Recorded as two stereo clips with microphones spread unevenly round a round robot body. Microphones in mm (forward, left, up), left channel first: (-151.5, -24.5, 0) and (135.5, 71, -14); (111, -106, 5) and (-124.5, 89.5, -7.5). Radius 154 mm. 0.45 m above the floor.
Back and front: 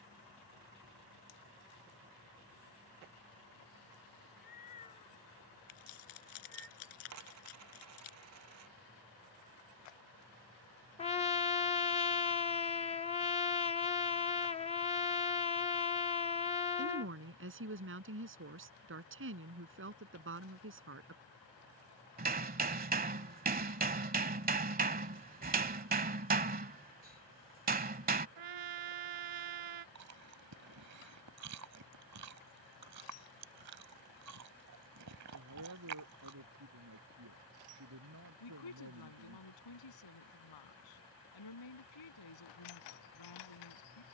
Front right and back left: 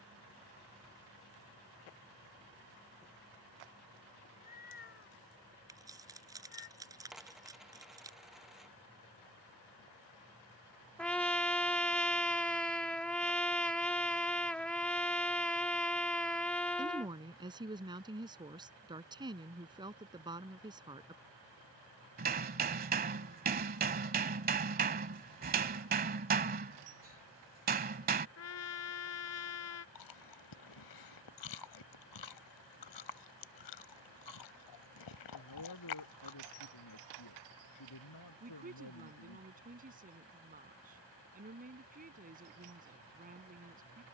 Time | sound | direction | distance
4.2 | a cat meowing | 110° right | ?
5.7 | keys jangling | 140° right | ?
7.1 | a dropped coin | 50° left | ?
11.0 | a trumpet | 125° right | ?
16.8 | a woman speaking | 65° left | ?
22.2 | hammering | 80° left | ?
28.4 | a trumpet | straight ahead | ?
29.9 | chewing | 20° right | ?
35.3 | a man speaking | 15° right | ?
38.4 | a woman speaking | 160° right | ?